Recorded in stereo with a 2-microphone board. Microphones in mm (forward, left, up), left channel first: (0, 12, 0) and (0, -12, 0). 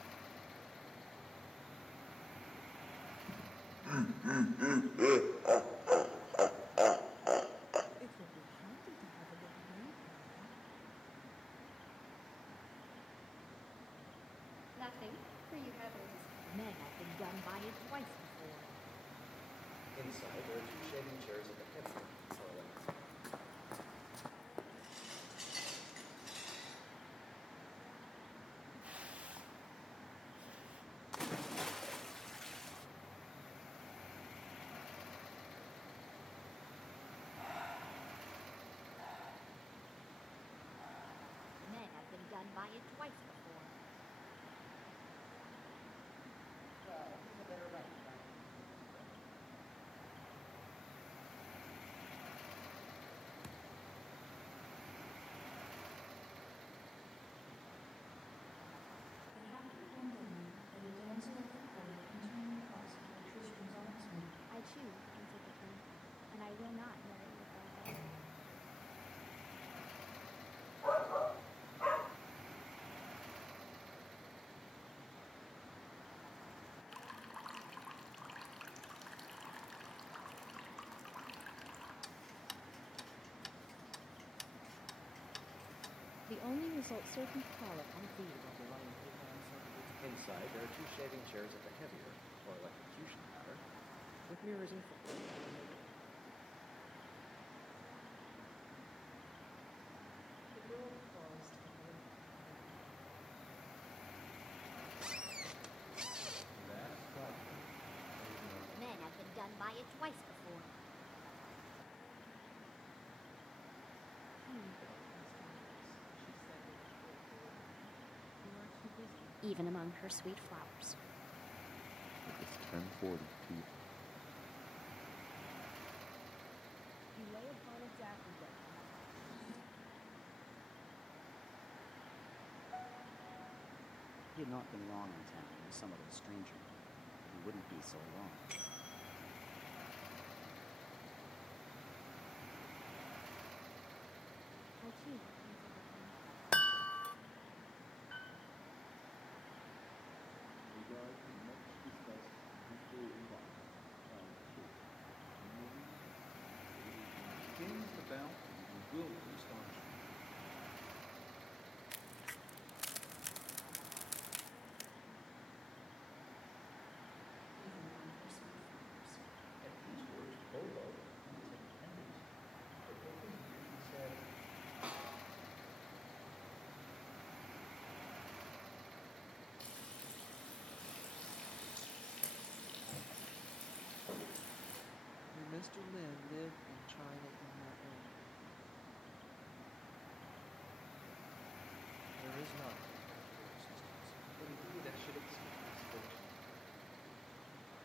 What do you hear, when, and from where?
3.3 s laughter: 75° right (ahead or behind), 2.5 m; by 7.9 s 5° right (ahead or behind), 2.0 m
8.0 s a woman speaking: 15° left (ahead or behind), 2 m
14.8 s a woman speaking: 55° right (ahead or behind), 4.5 m
16.5 s a woman speaking: 10° left (ahead or behind), 1.7 m
20.0 s a man speaking: 40° left (ahead or behind), 6.5 m
21.9 s footsteps: 20° right (ahead or behind), 4.5 m; by 24.6 s centre (ahead or behind), 3 m
24.7 s dishes clattering: 15° right (ahead or behind), 10 m
28.8 s a whoosh: 65° right (ahead or behind), 1.4 m
31.1 s a splash: 20° left (ahead or behind), 0.6 m
37.4 s breathing: 10° right (ahead or behind), 9.5 m
41.6 s a woman speaking: 65° right (ahead or behind), 1.5 m
46.8 s a man speaking: 60° left (ahead or behind), 8 m
53.4 s a thud: 30° left (ahead or behind), 2 m
59.3 s a woman speaking: 35° left (ahead or behind), 9 m
64.5 s a woman speaking: 40° right (ahead or behind), 1.6 m
67.8 s a clunk: 65° left (ahead or behind), 4.5 m
70.8 s a shout: 50° left (ahead or behind), 0.7 m
76.9 s dripping: 15° left (ahead or behind), 4 m
82.0 s ticking: 10° left (ahead or behind), 0.8 m
86.3 s a woman speaking: 60° left (ahead or behind), 0.6 m
87.9 s a man speaking: 5° left (ahead or behind), 2 m
90.0 s a man speaking: 80° right, 1.8 m
95.0 s an explosion: 5° left (ahead or behind), 1.3 m
100.5 s a woman speaking: 35° right (ahead or behind), 6.5 m
104.6 s a squeak: 35° right (ahead or behind), 1.0 m
106.5 s a man speaking: 75° left (ahead or behind), 8 m
108.7 s a woman speaking: 5° right (ahead or behind), 1.5 m
114.4 s a woman speaking: 50° left (ahead or behind), 2.0 m
119.4 s a woman speaking: 45° right (ahead or behind), 0.5 m
122.3 s a man speaking: 60° left (ahead or behind), 0.6 m
127.2 s a woman speaking: 25° right (ahead or behind), 1.0 m
129.1 s a drawer: 25° left (ahead or behind), 1.3 m
132.7 s a piano: 5° right (ahead or behind), 4.5 m
134.4 s a man speaking: 40° left (ahead or behind), 0.8 m
138.5 s a bell: 40° right (ahead or behind), 0.9 m
144.8 s a woman speaking: 25° right (ahead or behind), 2.5 m
146.5 s a chime: 60° left (ahead or behind), 0.9 m
148.1 s a piano: 55° left (ahead or behind), 8 m
150.7 s a man speaking: 55° left (ahead or behind), 3.5 m
157.3 s a man speaking: 35° left (ahead or behind), 3 m
161.9 s a crack: centre (ahead or behind), 1.3 m
167.6 s a woman speaking: 15° right (ahead or behind), 7.5 m
169.6 s a man speaking: 35° left (ahead or behind), 7 m
174.8 s a snare drum: 65° right (ahead or behind), 5 m
179.6 s frying: 60° left (ahead or behind), 7.5 m
185.3 s a woman speaking: 55° left (ahead or behind), 1.0 m
192.2 s a man speaking: 15° right (ahead or behind), 1.3 m
194.4 s a man speaking: 55° left (ahead or behind), 6 m